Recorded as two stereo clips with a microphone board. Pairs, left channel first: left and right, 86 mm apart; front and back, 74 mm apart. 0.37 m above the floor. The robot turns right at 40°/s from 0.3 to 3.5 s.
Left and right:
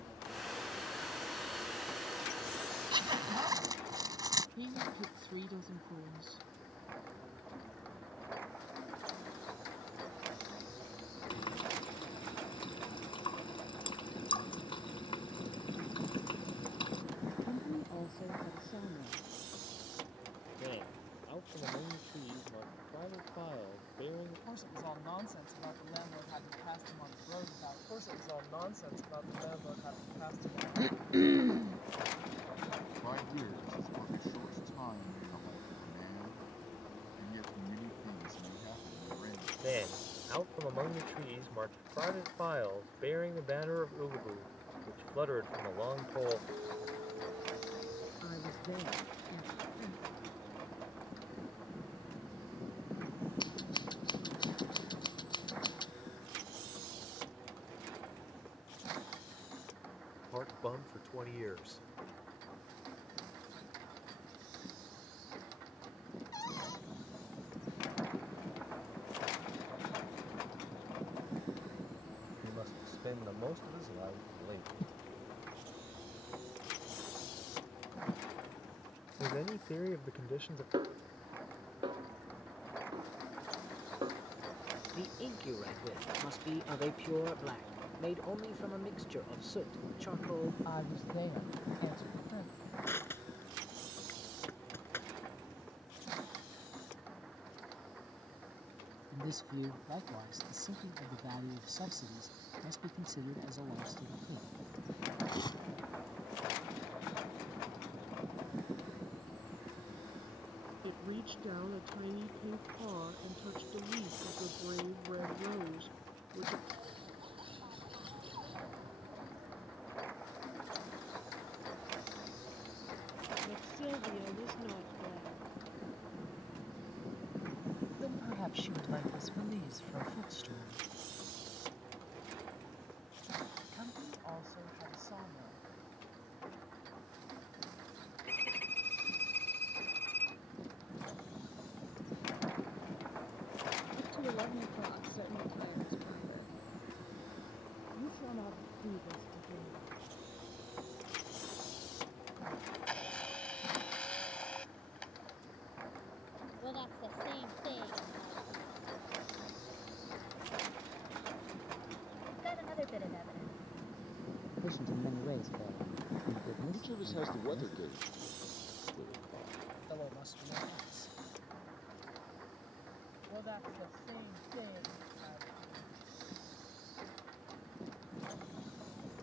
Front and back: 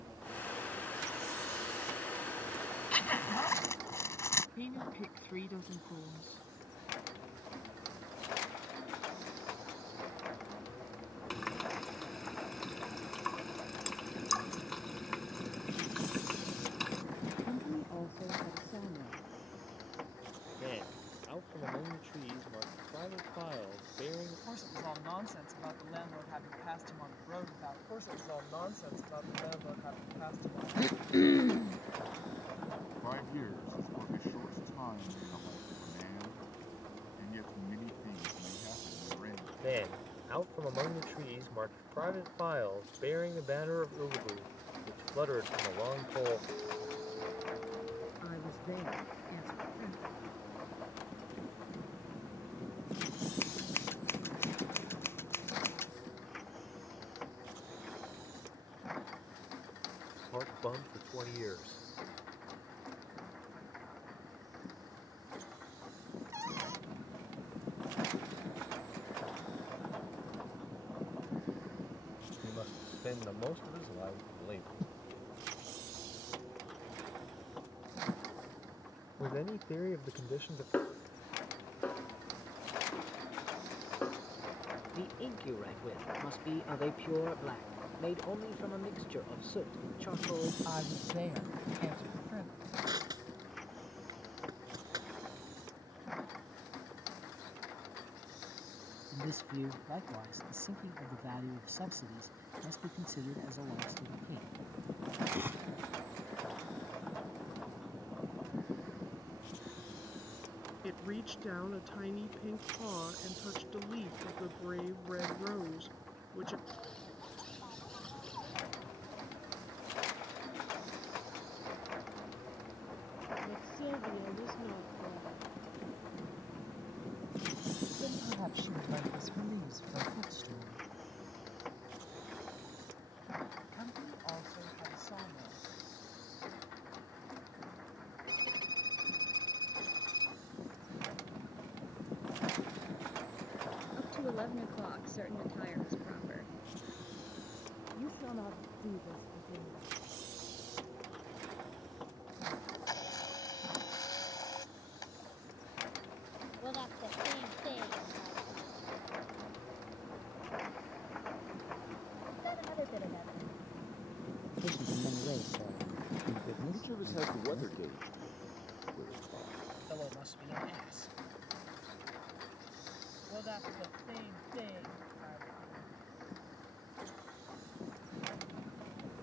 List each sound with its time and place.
2.9 s a zipper: 75° right; by 4.5 s 50° right
4.6 s a woman speaking: 65° right
11.3 s a running tap: 85° left
17.3 s a woman speaking: 55° left
20.6 s a man speaking: 85° left
24.5 s a woman speaking: 90° left
27.9 s a woman speaking: 45° left
30.8 s throat clearing: 40° right
33.0 s a man speaking: 50° left
39.6 s a man speaking: 145° right
46.5 s an alarm: 100° right
48.2 s a woman speaking: 45° left
53.4 s scissors: 55° left
60.3 s a man speaking: 5° right
66.3 s a cupboard door: 135° left
72.4 s a man speaking: 65° right
74.8 s a whoosh: 100° left
79.2 s a man speaking: 25° left
80.7 s a snare drum: 70° right
84.9 s a man speaking: 5° right
90.7 s a woman speaking: 110° left
92.8 s crushing: 150° left
99.1 s a man speaking: 125° right
105.2 s cutlery clinking: 120° left
110.8 s a woman speaking: 95° right
116.7 s a bird: 80° right
123.5 s a woman speaking: 10° left
128.0 s a woman speaking: straight behind
133.6 s a woman speaking: 40° right
138.3 s a violin: 160° left
144.0 s a woman speaking: 75° left
148.0 s a woman speaking: 65° left
152.5 s a camera shutter: 15° left
156.6 s a woman speaking: 75° left
162.3 s a woman speaking: 10° left
164.6 s a man speaking: 35° left
166.7 s a man speaking: 55° left
169.7 s a man speaking: 105° left
173.3 s a woman speaking: 125° right